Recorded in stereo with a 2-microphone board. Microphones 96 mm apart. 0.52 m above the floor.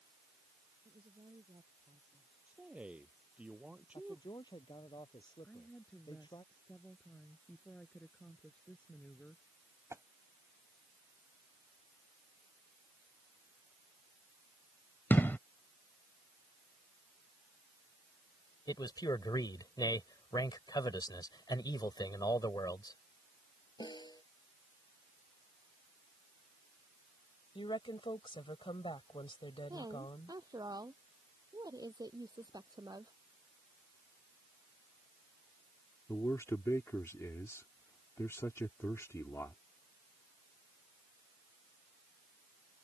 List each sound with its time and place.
0.8 s a woman speaking: 60° right (ahead or behind)
2.5 s a man speaking: 15° right (ahead or behind)
3.9 s a man speaking: 50° left (ahead or behind)
5.4 s a woman speaking: 10° left (ahead or behind)
9.9 s tapping: 25° right (ahead or behind)
15.1 s an explosion: 20° left (ahead or behind)
18.7 s a man speaking: 45° left (ahead or behind)
23.8 s a snare drum: 50° left (ahead or behind)
27.6 s a woman speaking: 65° left (ahead or behind)
29.7 s a woman speaking: 45° right (ahead or behind)
36.1 s a man speaking: 30° left (ahead or behind)